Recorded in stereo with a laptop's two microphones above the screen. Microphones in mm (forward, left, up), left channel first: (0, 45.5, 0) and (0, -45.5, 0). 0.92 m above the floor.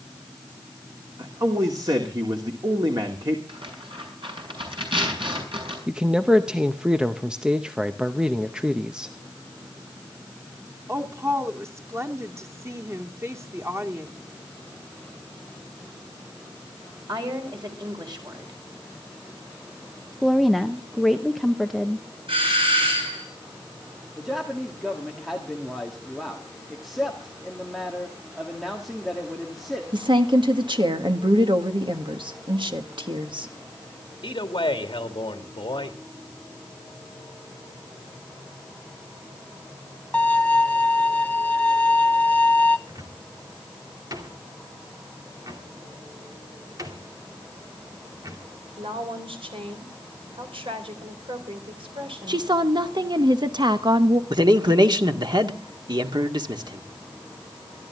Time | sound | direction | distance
1.2 | a man speaking | 50° right (ahead or behind) | 2.5 m
3.5 | tearing paper | 70° right (ahead or behind) | 6 m
5.9 | a man speaking | 10° right (ahead or behind) | 0.6 m
10.9 | a woman speaking | 30° right (ahead or behind) | 2 m
17.1 | a woman speaking | 55° right (ahead or behind) | 4.5 m
20.2 | a woman speaking | centre (ahead or behind) | 0.8 m
22.3 | a doorbell | 75° right (ahead or behind) | 7 m
24.2 | a man speaking | centre (ahead or behind) | 1.6 m
29.9 | a woman speaking | 60° right (ahead or behind) | 1.6 m
34.2 | a man speaking | 65° left (ahead or behind) | 1.9 m
40.1 | a violin | 15° left (ahead or behind) | 0.9 m
42.9 | a cupboard door | 40° right (ahead or behind) | 2.5 m
48.8 | a woman speaking | 75° right (ahead or behind) | 3.5 m
52.3 | a woman speaking | 55° right (ahead or behind) | 0.7 m
54.3 | a man speaking | 55° right (ahead or behind) | 1.8 m